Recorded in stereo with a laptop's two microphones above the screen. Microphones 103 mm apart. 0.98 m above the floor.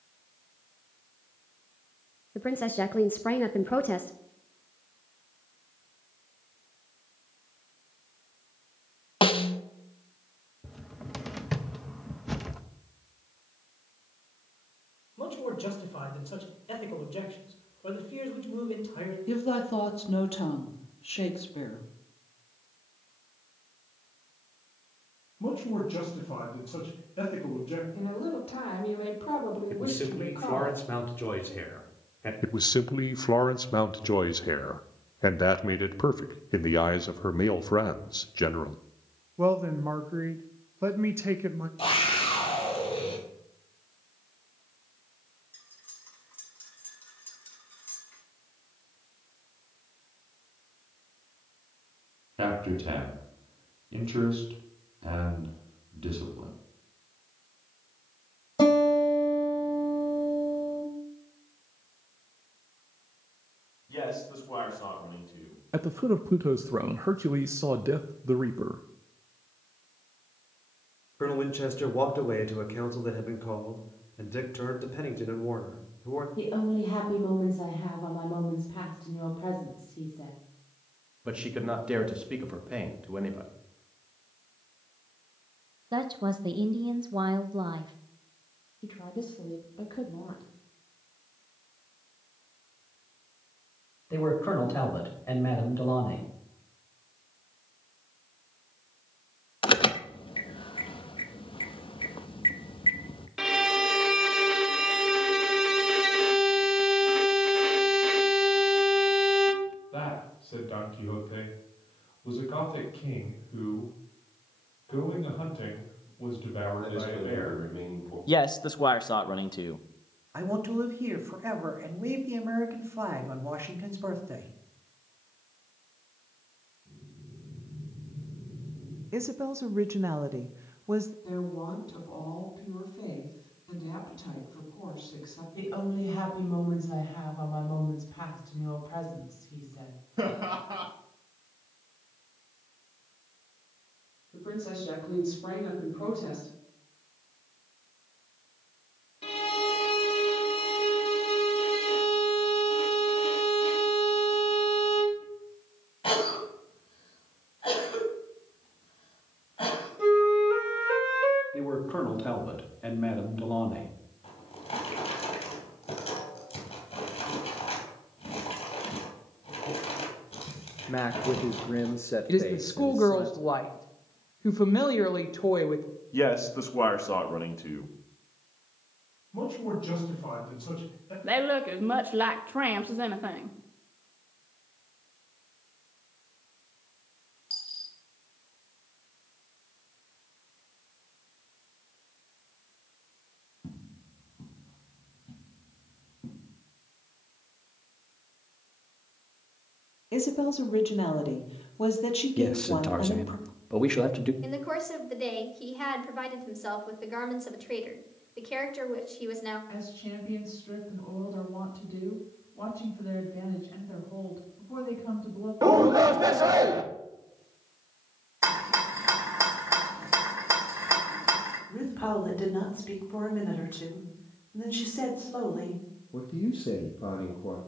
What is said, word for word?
The Princess Jacqueline sprang up in protest. Much more justified than such ethical objections are the fears which move entirely. Give thy thoughts no tongue. Shakespeare. Much more justified than such ethical objections. In a little time you may probably wish to recall. It was simply Florence Mountjoy's hair. It was simply Florence Mountjoy's hair, and that made it perfect in the eyes of her male friends, General. Well then, Marguerite, let me take it my... Chapter ten. Interest and Discipline. Yes, the squire saw it running too. At the foot of Pluto's throne, Hercules saw Death the Reaper. Colonel Winchester walked away to a council that had been called, and Dick turned to Pennington and Warner, who were... The only happy moments I have are my moments passed in your presence, he said. But she could not dare to speak of her pain to anybody. Such was the Indian's wild life. He tried to sleep, but could not. They were Colonel Talbot and Madame Delaunay. That, said Don Quixote, was a Gothic king who, going a-hunting, was devoured by a bear. Yes, the squire saw it running too. I want to live here forever and wave the American flag on Washington's birthday. Isabel's originality was their want of all pure faith and appetite for course except the only happy moments I have are my moments passed in your presence, he said. The Princess Jacqueline sprang up in protest. They were Colonel Talbot and Madame Delaunay. Mac, with his grim set face. It is the schoolgirl's delight, who familiarly toy with... Yes, the squire saw it running too. Much more justified than such... They look as much like tramps as anything. Isabel's originality was that she gave yes, one Tarzan, an but we shall have to do... In the course of the day, he had provided himself with the garments of a trader, the character which he was now... As champions stripped and oiled are wont to do, watching for their advantage and their hold, before they come to blow... Who goes this way? Ruth Powlett did not speak for a minute or two, and then she said slowly... What do you say, Bonnie Quack?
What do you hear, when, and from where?
2.4 s a woman speaking: 20° left (ahead or behind), 0.7 m
9.2 s a snare drum: 55° left (ahead or behind), 0.8 m
10.6 s a cupboard door: centre (ahead or behind), 0.6 m
15.2 s a man speaking: 75° left (ahead or behind), 3.5 m
19.3 s a woman speaking: 80° left, 1.5 m
25.4 s a man speaking: 65° left (ahead or behind), 2 m
27.9 s a woman speaking: 70° left (ahead or behind), 4 m
29.7 s a man speaking: 20° left (ahead or behind), 3 m
32.4 s a man speaking: 40° left (ahead or behind), 0.7 m
39.4 s a man speaking: 25° right (ahead or behind), 0.8 m
41.8 s a scream: 60° left (ahead or behind), 3 m
45.5 s cutlery clinking: 20° left (ahead or behind), 5.5 m
52.4 s a man speaking: 65° right (ahead or behind), 2.5 m
58.6 s a guitar: 50° left (ahead or behind), 6 m
63.9 s a man speaking: 40° left (ahead or behind), 8 m
65.7 s a man speaking: 30° right (ahead or behind), 0.6 m
71.2 s a man speaking: 25° left (ahead or behind), 3 m
76.4 s a woman speaking: 50° left (ahead or behind), 2.5 m
81.2 s a man speaking: 10° right (ahead or behind), 1.1 m
85.9 s a woman speaking: 45° right (ahead or behind), 0.8 m
88.8 s a woman speaking: 50° left (ahead or behind), 1.5 m
94.1 s a man speaking: 25° left (ahead or behind), 5 m
99.6 s an alarm: 55° left (ahead or behind), 0.7 m
103.4 s a violin: 5° right (ahead or behind), 0.6 m
109.9 s a man speaking: 65° left (ahead or behind), 5 m
116.8 s a man speaking: 60° left (ahead or behind), 7 m
118.3 s a man speaking: 45° left (ahead or behind), 0.7 m
120.3 s a man speaking: 25° right (ahead or behind), 2.5 m
126.8 s breathing: 25° left (ahead or behind), 4.5 m
129.1 s a woman speaking: 25° right (ahead or behind), 0.8 m
131.2 s a woman speaking: 45° left (ahead or behind), 8 m
135.5 s a woman speaking: 40° left (ahead or behind), 8 m
140.2 s laughter: 40° right (ahead or behind), 1.1 m
144.3 s a woman speaking: 60° left (ahead or behind), 6 m
149.2 s a violin: 80° left, 2.0 m
156.0 s a cough: 60° left (ahead or behind), 5 m
160.0 s a flute: 15° right (ahead or behind), 5 m
161.5 s a man speaking: 10° left (ahead or behind), 1.7 m
164.2 s a drawer: 80° left, 3 m
170.9 s a man speaking: 25° left (ahead or behind), 0.8 m
172.3 s a woman speaking: 35° left (ahead or behind), 1.2 m
176.1 s a man speaking: 30° left (ahead or behind), 1.7 m
179.3 s a man speaking: 55° left (ahead or behind), 6 m
181.2 s a woman speaking: 20° right (ahead or behind), 1.5 m
187.5 s a dropped coin: 70° left (ahead or behind), 5 m
193.6 s footsteps: 50° left (ahead or behind), 6 m; by 196.5 s 65° left (ahead or behind), 5.5 m
200.1 s a woman speaking: 80° left, 1.7 m
202.4 s a man speaking: 5° left (ahead or behind), 1.6 m
204.4 s a woman speaking: 5° left (ahead or behind), 3 m
209.7 s a woman speaking: 35° left (ahead or behind), 6.5 m
215.6 s a shout: 35° right (ahead or behind), 1.5 m
218.4 s a rattle: 25° right (ahead or behind), 1.9 m
221.7 s a woman speaking: 20° left (ahead or behind), 3 m
226.1 s a man speaking: 55° left (ahead or behind), 1.4 m